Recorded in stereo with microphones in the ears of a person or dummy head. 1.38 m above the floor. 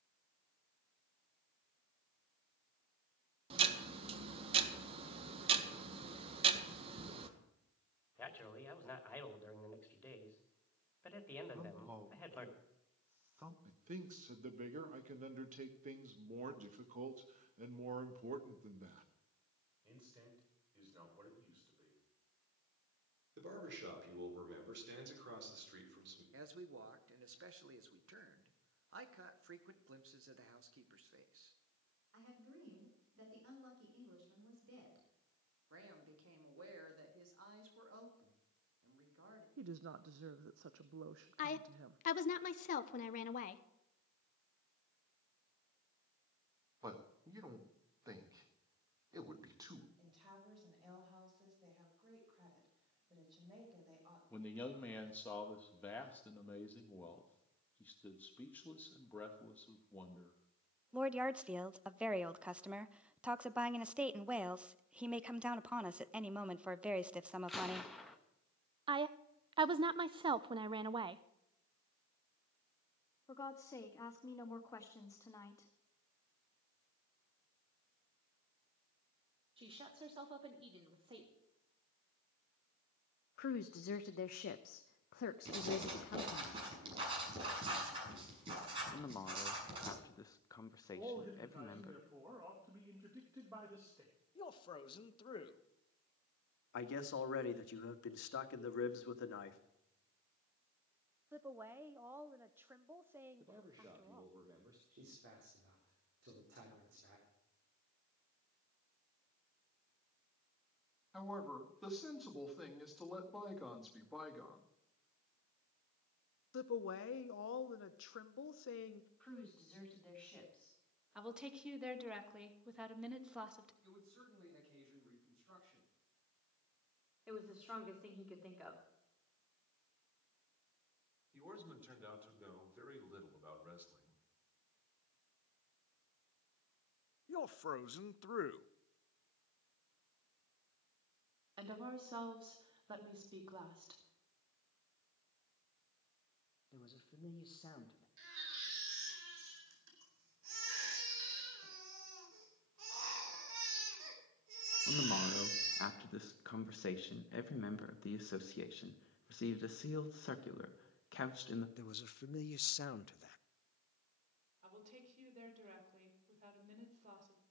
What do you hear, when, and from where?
3.5 s ticking: 35° right (ahead or behind), 1.5 m
8.2 s a man speaking: 15° left (ahead or behind), 2.5 m
11.5 s a man speaking: 10° right (ahead or behind), 1.3 m
13.7 s a man speaking: 40° right (ahead or behind), 1.4 m
19.8 s a man speaking: 20° right (ahead or behind), 6 m
23.4 s a man speaking: 70° right (ahead or behind), 5 m
26.3 s a man speaking: 65° right (ahead or behind), 1.2 m
32.1 s a woman speaking: 75° right (ahead or behind), 4.5 m
35.7 s a woman speaking: 80° right, 3 m
39.6 s a woman speaking: 80° right, 0.6 m
41.4 s a woman speaking: 50° left (ahead or behind), 0.9 m
46.8 s a man speaking: 15° right (ahead or behind), 1.8 m
50.0 s a woman speaking: 30° right (ahead or behind), 6.5 m
54.3 s a man speaking: 10° left (ahead or behind), 1.5 m
60.9 s a woman speaking: 10° right (ahead or behind), 0.7 m
67.5 s a gunshot: centre (ahead or behind), 1.2 m
68.9 s a woman speaking: 25° right (ahead or behind), 0.6 m
73.3 s a woman speaking: 20° left (ahead or behind), 1.8 m
79.6 s a woman speaking: 25° right (ahead or behind), 2.5 m
83.4 s a woman speaking: 65° left (ahead or behind), 0.7 m
85.5 s writing: 35° right (ahead or behind), 7 m
88.9 s a man speaking: 25° left (ahead or behind), 0.7 m
91.0 s a man speaking: 15° right (ahead or behind), 3 m
94.3 s a man speaking: 30° left (ahead or behind), 1.2 m
96.7 s a man speaking: 80° left, 1.7 m
101.3 s a woman speaking: 5° right (ahead or behind), 0.6 m
103.4 s a man speaking: 15° right (ahead or behind), 1.7 m
104.9 s a man speaking: 55° right (ahead or behind), 3.5 m
111.1 s a woman speaking: centre (ahead or behind), 2 m
116.5 s a woman speaking: 75° left (ahead or behind), 0.9 m
119.2 s a woman speaking: centre (ahead or behind), 3.5 m
121.2 s a woman speaking: 5° right (ahead or behind), 2 m
123.8 s a man speaking: 85° right, 9 m
127.3 s a woman speaking: centre (ahead or behind), 2.5 m
131.3 s a man speaking: 10° right (ahead or behind), 4 m
137.3 s a man speaking: 70° left (ahead or behind), 0.5 m
141.6 s a woman speaking: 20° right (ahead or behind), 2 m
146.7 s a man speaking: 30° left (ahead or behind), 1.4 m
148.2 s a baby crying: 85° right, 4.5 m
154.9 s a man speaking: 65° left (ahead or behind), 1.3 m
161.8 s a man speaking: 60° left (ahead or behind), 0.6 m
164.6 s a woman speaking: 50° right (ahead or behind), 4 m